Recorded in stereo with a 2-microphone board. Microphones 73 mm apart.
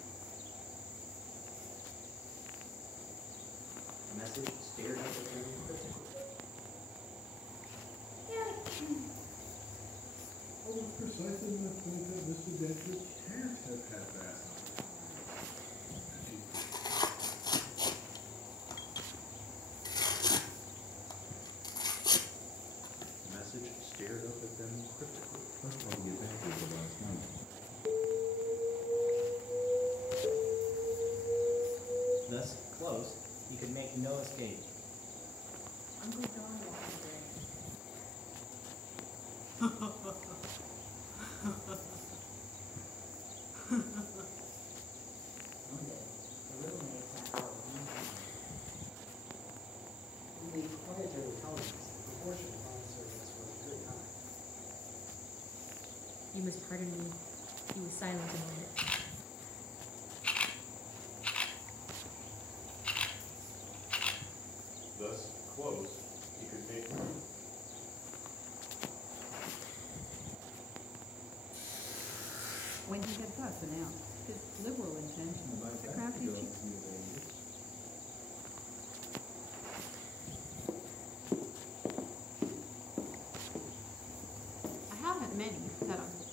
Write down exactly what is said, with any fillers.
Message stared at the very critical. Yeah. Oh, precisely the point that Mister Dentry can't have had that. The message stared up at them cryptically. That's probably exactly the last night. Thus close, he could make no escape. Uncle John walked away. One day, the little maid sat out with one hand. In the quietary intelligence, the proportion of fine servants was a good time. You must pardon me. He was silent a moment. Thus close, he could make room. When he had thus announced his liberal intention, the crafty chief. I haven't many, said Uncle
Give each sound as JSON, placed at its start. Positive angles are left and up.
{"t": 4.1, "sound": "a man speaking", "side_deg": -10, "distance_m": 7.0}
{"t": 6.1, "sound": "a cowbell", "side_deg": -40, "distance_m": 4.0}
{"t": 8.3, "sound": "a child speaking", "side_deg": -15, "distance_m": 3.0}
{"t": 10.6, "sound": "a man speaking", "side_deg": 30, "distance_m": 2.5}
{"t": 16.5, "sound": "tearing paper", "side_deg": 75, "distance_m": 1.0}
{"t": 23.2, "sound": "a man speaking", "side_deg": -20, "distance_m": 2.0}
{"t": 25.6, "sound": "a man speaking", "side_deg": 60, "distance_m": 2.0}
{"t": 27.9, "sound": "an alarm", "side_deg": -55, "distance_m": 2.5}
{"t": 32.3, "sound": "a man speaking", "side_deg": -50, "distance_m": 2.5}
{"t": 36.0, "sound": "a woman speaking", "side_deg": 35, "distance_m": 1.9}
{"t": 39.6, "sound": "laughter", "side_deg": 5, "distance_m": 1.3}
{"t": 45.6, "sound": "a man speaking", "side_deg": -30, "distance_m": 5.5}
{"t": 47.3, "sound": "a thud", "side_deg": -20, "distance_m": 6.0}
{"t": 50.4, "sound": "a man speaking", "side_deg": -5, "distance_m": 7.5}
{"t": 56.3, "sound": "a woman speaking", "side_deg": 30, "distance_m": 1.8}
{"t": 58.8, "sound": "a camera shutter", "side_deg": 15, "distance_m": 1.1}
{"t": 65.0, "sound": "a man speaking", "side_deg": -15, "distance_m": 6.0}
{"t": 66.9, "sound": "a thud", "side_deg": -40, "distance_m": 5.0}
{"t": 71.5, "sound": "a squeak", "side_deg": -30, "distance_m": 6.0}
{"t": 72.9, "sound": "a woman speaking", "side_deg": -30, "distance_m": 1.2}
{"t": 75.5, "sound": "a man speaking", "side_deg": 5, "distance_m": 8.0}
{"t": 80.7, "sound": "footsteps", "side_deg": -55, "distance_m": 1.3}
{"t": 84.9, "sound": "a woman speaking", "side_deg": -15, "distance_m": 1.4}